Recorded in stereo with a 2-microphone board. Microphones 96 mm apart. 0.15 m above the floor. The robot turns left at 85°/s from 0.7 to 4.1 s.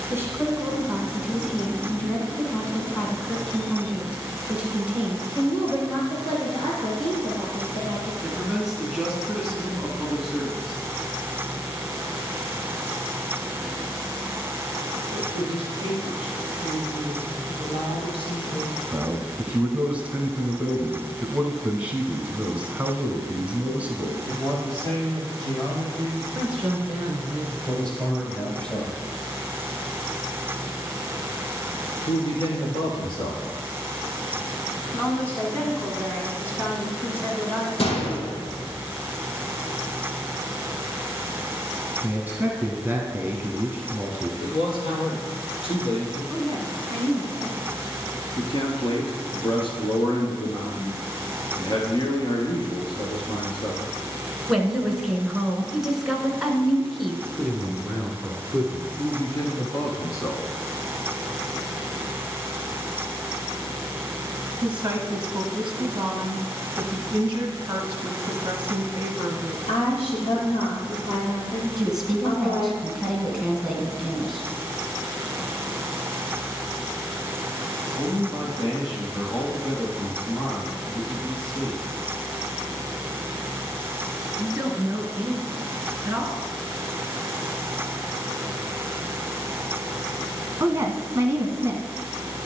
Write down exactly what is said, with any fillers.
which could pull him back into his team and direct the Capitals' path of first-team entry, which he maintained. And you bring not displeasure to us or gain for that, Mister Happy. It prevents the just criticism of public servants. Now, if you had noticed anything about it, it would have been cheating to notice how little he was noticeable. What the same geography? Let's jump in. What was far outside? Who would be getting above himself? An almost identical variant was found in Prince Edward Island. I expected that age in which also it was Howard too late. Oh yeah, I knew that. We can't wait for us to lower into the mountain and have nearly our usual satisfying supper. When Lewis came home, he discovered a new heap. Putting him around for a foot. He would be getting above himself. His sight was hopelessly gone, but the injured parts were progressing favorably. I should hope not, replied Arthur. He would speak in French, and cutting would translate into English. Only by banishing her altogether from his mind would he be safe. You don't know anything at all. Oh yes, my name is Smith.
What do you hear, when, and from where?
0.1 s a woman speaking: 25° right (ahead or behind), 1.1 m; by 5.2 s 15° right (ahead or behind), 1.1 m
5.3 s a woman speaking: 50° left (ahead or behind), 3 m
8.2 s a man speaking: 5° right (ahead or behind), 2 m
15.1 s a woman speaking: 60° left (ahead or behind), 4 m
18.9 s a man speaking: 15° right (ahead or behind), 1.0 m
24.2 s a man speaking: 35° left (ahead or behind), 3.5 m
26.4 s a woman speaking: 10° right (ahead or behind), 1.2 m
27.7 s a man speaking: 10° left (ahead or behind), 2 m
32.1 s a man speaking: 55° left (ahead or behind), 2.5 m
34.9 s a woman speaking: 20° left (ahead or behind), 1.5 m
37.8 s a gunshot: 70° left (ahead or behind), 2.5 m
42.0 s a man speaking: 20° right (ahead or behind), 1.6 m
44.4 s a man speaking: 65° left (ahead or behind), 3.5 m
46.3 s a woman speaking: 20° left (ahead or behind), 1.6 m
48.4 s a man speaking: 50° left (ahead or behind), 2 m
54.5 s a woman speaking: 5° right (ahead or behind), 1.4 m
57.4 s a man speaking: 5° left (ahead or behind), 1.2 m
59.0 s a man speaking: 30° left (ahead or behind), 1.3 m
64.6 s a woman speaking: 20° right (ahead or behind), 1.0 m
69.7 s a woman speaking: 65° left (ahead or behind), 3.5 m
71.8 s a woman speaking: 5° right (ahead or behind), 1.6 m
77.9 s a man speaking: 55° left (ahead or behind), 3.5 m
84.4 s a man speaking: 20° right (ahead or behind), 1.6 m
90.6 s a woman speaking: 25° right (ahead or behind), 1.1 m